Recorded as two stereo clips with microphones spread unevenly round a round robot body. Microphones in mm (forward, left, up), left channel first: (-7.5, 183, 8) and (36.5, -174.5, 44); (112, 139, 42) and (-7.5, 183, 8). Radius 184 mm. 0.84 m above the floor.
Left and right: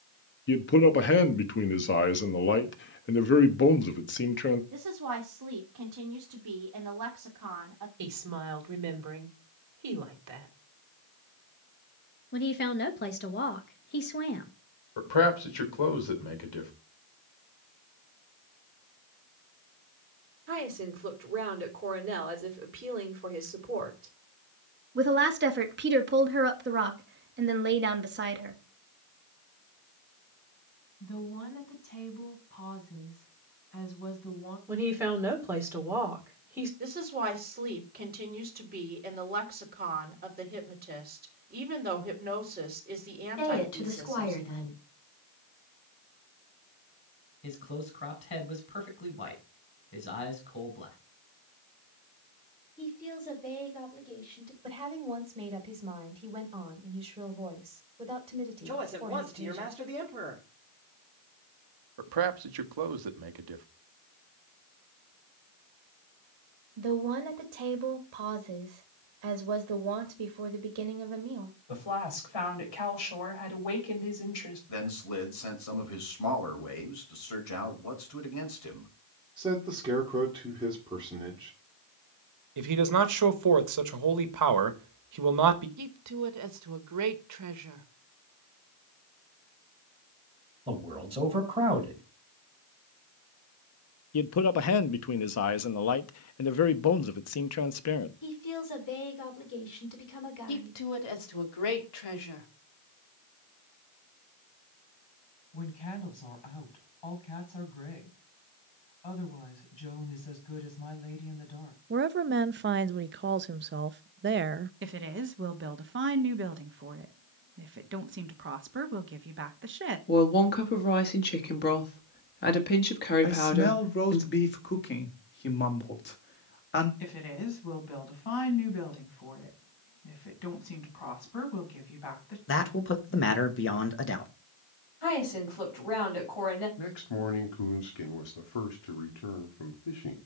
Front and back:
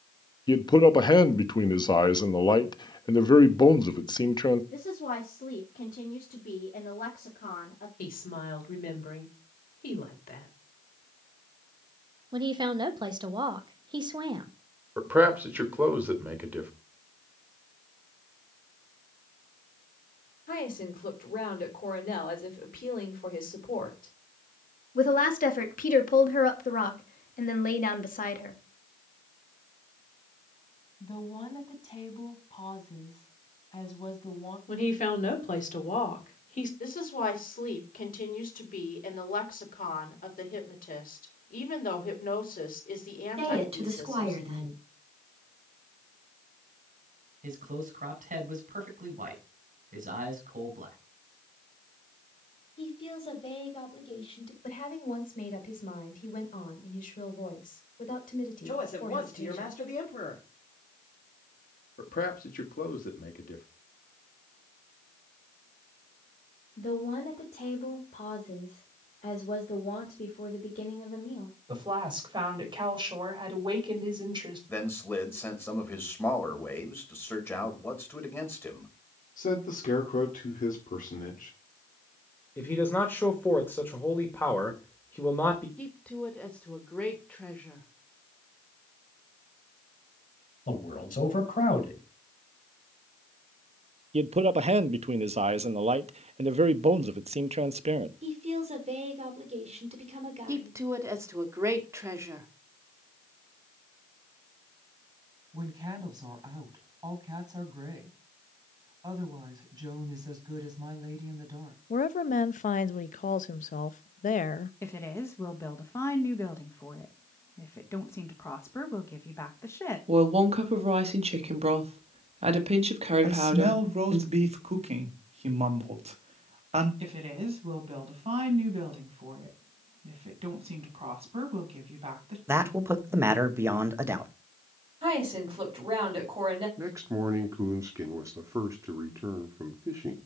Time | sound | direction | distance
0.5 | a man speaking | 45° left | 1.2 m
4.7 | a woman speaking | 45° right | 2 m
8.0 | a woman speaking | 40° right | 3 m
12.3 | a woman speaking | 145° left | 1.2 m
15.0 | a man speaking | 85° left | 3 m
20.5 | a woman speaking | 25° right | 3.5 m
24.9 | a woman speaking | 20° right | 1.8 m
31.0 | a woman speaking | 30° left | 5 m
34.7 | a woman speaking | straight ahead | 3.5 m
36.8 | a woman speaking | 15° right | 3 m
43.4 | a woman speaking | 120° left | 6 m
47.4 | a man speaking | 155° left | 4.5 m
52.8 | a woman speaking | 20° left | 5 m
54.6 | a woman speaking | 5° right | 4 m
58.6 | a man speaking | 5° right | 2.5 m
62.0 | a man speaking | 55° right | 1.3 m
66.8 | a woman speaking | 70° right | 1.6 m
71.7 | a woman speaking | 110° left | 5 m
74.7 | a man speaking | 55° left | 4 m
79.4 | a man speaking | 5° right | 2 m
82.6 | a man speaking | 110° right | 1.2 m
85.8 | a woman speaking | 115° right | 1.2 m
90.7 | a man speaking | 5° right | 4 m
94.1 | a man speaking | 140° left | 0.7 m
98.2 | a woman speaking | 135° left | 3.5 m
100.5 | a woman speaking | 95° left | 2 m
105.5 | a woman speaking | 100° left | 6.5 m
111.9 | a woman speaking | 25° right | 0.5 m
114.8 | a woman speaking | 100° right | 1.0 m
120.1 | a woman speaking | 155° left | 1.6 m
123.2 | a man speaking | 155° left | 1.9 m
127.0 | a woman speaking | 120° left | 5 m
132.5 | a man speaking | 120° left | 1.3 m
135.0 | a woman speaking | 115° left | 6 m
136.8 | a man speaking | 95° left | 1.7 m